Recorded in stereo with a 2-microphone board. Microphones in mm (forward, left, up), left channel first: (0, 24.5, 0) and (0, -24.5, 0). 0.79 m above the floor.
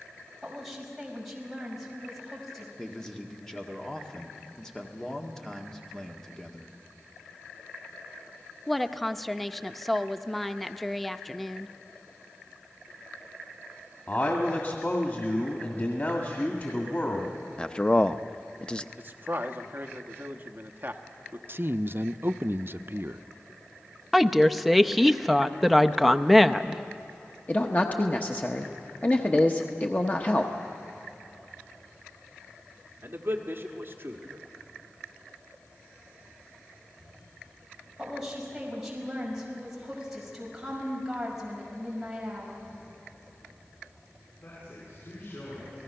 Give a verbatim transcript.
What will she say when she learns who was hostess? They visited each other often and spent long times playing together. What a consternation of soul was mine that dreary afternoon. I will expose you and denounce you to the world. After all, it is a surprise on hearing that the village had been attacked. With seams and openings appear. I dare say he thought that I'd gone mad. It ought not to be necessary, and if it is, it will not help. And the good bishop was true. What will she say when she learns who was hostess to a common guardsman at the midnight hour? That's a true showing.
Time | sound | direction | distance
0.4 | a woman speaking | centre (ahead or behind) | 4 m
2.8 | a man speaking | 10° left (ahead or behind) | 1.7 m
8.7 | a woman speaking | 5° left (ahead or behind) | 0.6 m
14.1 | a man speaking | 40° left (ahead or behind) | 2.0 m
17.6 | a man speaking | 20° left (ahead or behind) | 0.5 m
19.0 | a man speaking | 40° right (ahead or behind) | 1.1 m
21.5 | a man speaking | 50° right (ahead or behind) | 0.5 m
24.1 | a woman speaking | centre (ahead or behind) | 0.6 m
27.5 | a man speaking | 30° left (ahead or behind) | 1.0 m
33.0 | a man speaking | 45° right (ahead or behind) | 1.8 m
38.0 | a woman speaking | 10° right (ahead or behind) | 5.5 m
44.4 | a man speaking | 85° left | 8 m